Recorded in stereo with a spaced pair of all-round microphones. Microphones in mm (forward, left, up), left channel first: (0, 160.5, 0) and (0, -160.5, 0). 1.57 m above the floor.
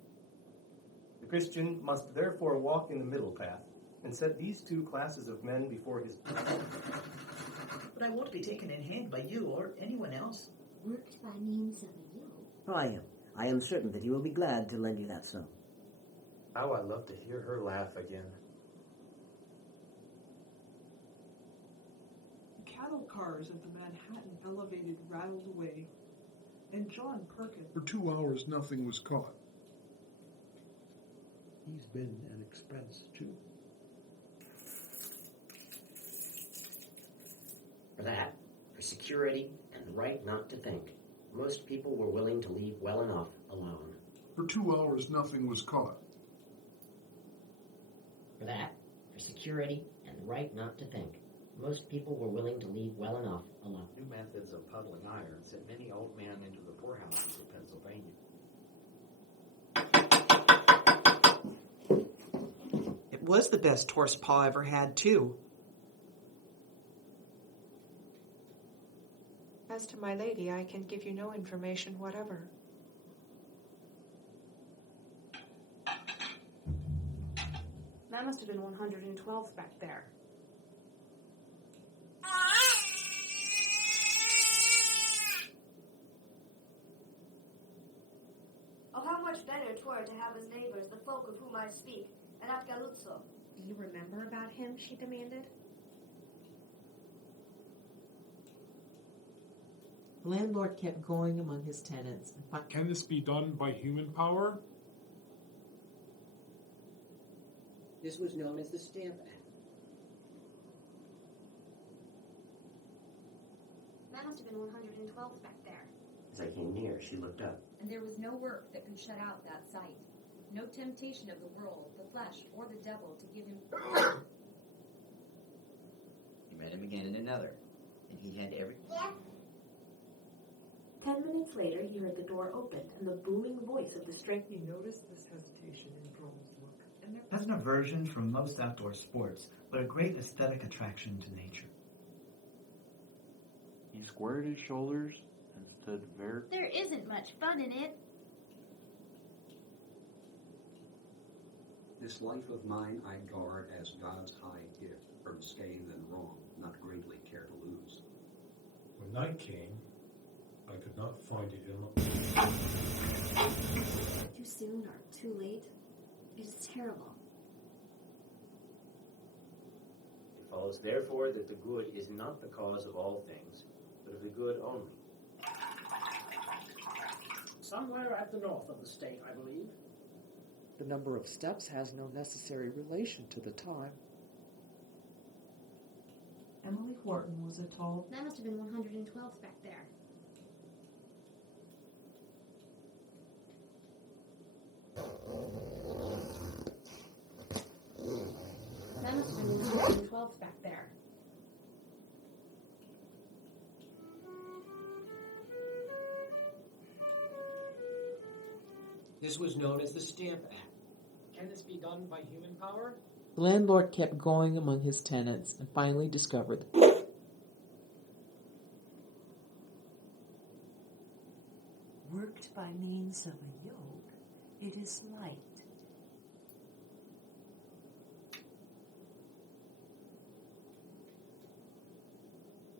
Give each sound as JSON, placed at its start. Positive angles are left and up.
{"t": 1.2, "sound": "a man speaking", "side_deg": 10, "distance_m": 1.5}
{"t": 6.2, "sound": "writing", "side_deg": 35, "distance_m": 2.5}
{"t": 8.0, "sound": "a man speaking", "side_deg": 45, "distance_m": 1.6}
{"t": 10.8, "sound": "a woman speaking", "side_deg": -15, "distance_m": 1.6}
{"t": 12.7, "sound": "a man speaking", "side_deg": 10, "distance_m": 0.5}
{"t": 16.6, "sound": "a man speaking", "side_deg": 10, "distance_m": 1.4}
{"t": 22.6, "sound": "a woman speaking", "side_deg": 60, "distance_m": 1.3}
{"t": 27.8, "sound": "a man speaking", "side_deg": 35, "distance_m": 0.6}
{"t": 31.7, "sound": "a man speaking", "side_deg": 30, "distance_m": 0.7}
{"t": 34.4, "sound": "keys jangling", "side_deg": -25, "distance_m": 2.5}
{"t": 38.0, "sound": "a man speaking", "side_deg": 30, "distance_m": 1.6}
{"t": 44.4, "sound": "a man speaking", "side_deg": 80, "distance_m": 1.1}
{"t": 48.4, "sound": "a man speaking", "side_deg": -25, "distance_m": 3.0}
{"t": 53.9, "sound": "a man speaking", "side_deg": 20, "distance_m": 3.5}
{"t": 57.1, "sound": "a dropped coin", "side_deg": 20, "distance_m": 3.0}
{"t": 59.8, "sound": "hammering", "side_deg": 20, "distance_m": 2.5}
{"t": 61.4, "sound": "running footsteps", "side_deg": -10, "distance_m": 1.6}
{"t": 63.1, "sound": "a man speaking", "side_deg": -65, "distance_m": 0.5}
{"t": 69.7, "sound": "a woman speaking", "side_deg": 0, "distance_m": 1.0}
{"t": 75.3, "sound": "dishes clattering", "side_deg": 35, "distance_m": 1.4}
{"t": 76.7, "sound": "a thud", "side_deg": 30, "distance_m": 1.5}
{"t": 78.1, "sound": "a woman speaking", "side_deg": -10, "distance_m": 1.2}
{"t": 82.2, "sound": "a baby crying", "side_deg": 5, "distance_m": 2.0}
{"t": 88.9, "sound": "a woman speaking", "side_deg": 15, "distance_m": 3.0}
{"t": 93.6, "sound": "a woman speaking", "side_deg": 25, "distance_m": 1.2}
{"t": 100.2, "sound": "a woman speaking", "side_deg": 0, "distance_m": 2.0}
{"t": 102.7, "sound": "a man speaking", "side_deg": 70, "distance_m": 0.6}
{"t": 108.0, "sound": "a man speaking", "side_deg": 0, "distance_m": 3.5}
{"t": 114.1, "sound": "a woman speaking", "side_deg": -5, "distance_m": 3.0}
{"t": 116.3, "sound": "a man speaking", "side_deg": 25, "distance_m": 2.5}
{"t": 117.8, "sound": "a woman speaking", "side_deg": 30, "distance_m": 1.8}
{"t": 123.7, "sound": "a sneeze", "side_deg": -10, "distance_m": 1.2}
{"t": 126.5, "sound": "a man speaking", "side_deg": 50, "distance_m": 0.8}
{"t": 128.8, "sound": "a child speaking", "side_deg": -5, "distance_m": 2.5}
{"t": 131.0, "sound": "a woman speaking", "side_deg": 5, "distance_m": 3.5}
{"t": 134.5, "sound": "a woman speaking", "side_deg": 25, "distance_m": 2.5}
{"t": 137.3, "sound": "a man speaking", "side_deg": 60, "distance_m": 1.7}
{"t": 143.9, "sound": "a man speaking", "side_deg": -5, "distance_m": 0.7}
{"t": 146.5, "sound": "a woman speaking", "side_deg": 65, "distance_m": 0.7}
{"t": 152.0, "sound": "a man speaking", "side_deg": 35, "distance_m": 2.0}
{"t": 159.0, "sound": "a man speaking", "side_deg": 35, "distance_m": 3.0}
{"t": 162.0, "sound": "ticking", "side_deg": -20, "distance_m": 1.3}
{"t": 164.3, "sound": "a woman speaking", "side_deg": 40, "distance_m": 3.0}
{"t": 170.4, "sound": "a man speaking", "side_deg": 10, "distance_m": 1.7}
{"t": 175.4, "sound": "dripping", "side_deg": 35, "distance_m": 2.5}
{"t": 177.6, "sound": "a man speaking", "side_deg": 10, "distance_m": 3.5}
{"t": 180.8, "sound": "a woman speaking", "side_deg": -25, "distance_m": 0.6}
{"t": 186.6, "sound": "a woman speaking", "side_deg": 60, "distance_m": 1.8}
{"t": 188.1, "sound": "a woman speaking", "side_deg": 0, "distance_m": 3.5}
{"t": 195.0, "sound": "a zipper", "side_deg": -15, "distance_m": 0.6}
{"t": 199.0, "sound": "a woman speaking", "side_deg": 25, "distance_m": 1.2}
{"t": 203.9, "sound": "a flute", "side_deg": 80, "distance_m": 1.0}
{"t": 209.2, "sound": "a man speaking", "side_deg": 60, "distance_m": 1.2}
{"t": 211.3, "sound": "a man speaking", "side_deg": 5, "distance_m": 2.0}
{"t": 213.4, "sound": "a woman speaking", "side_deg": 15, "distance_m": 0.5}
{"t": 216.7, "sound": "a whoosh", "side_deg": -20, "distance_m": 0.5}
{"t": 222.0, "sound": "a woman speaking", "side_deg": -10, "distance_m": 1.3}
{"t": 228.3, "sound": "a finger snap", "side_deg": 10, "distance_m": 3.5}